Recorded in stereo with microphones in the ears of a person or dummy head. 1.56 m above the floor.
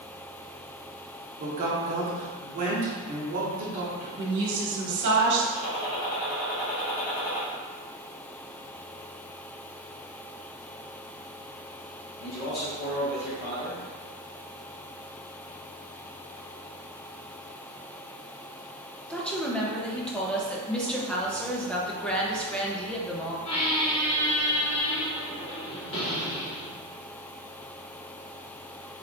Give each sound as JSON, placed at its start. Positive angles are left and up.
{"t": 1.4, "sound": "a man speaking", "side_deg": -35, "distance_m": 0.9}
{"t": 4.2, "sound": "a woman speaking", "side_deg": -65, "distance_m": 1.1}
{"t": 5.5, "sound": "a gunshot", "side_deg": 45, "distance_m": 1.9}
{"t": 12.2, "sound": "a man speaking", "side_deg": 65, "distance_m": 1.5}
{"t": 19.1, "sound": "a woman speaking", "side_deg": 5, "distance_m": 0.6}
{"t": 23.4, "sound": "a squeak", "side_deg": 30, "distance_m": 0.7}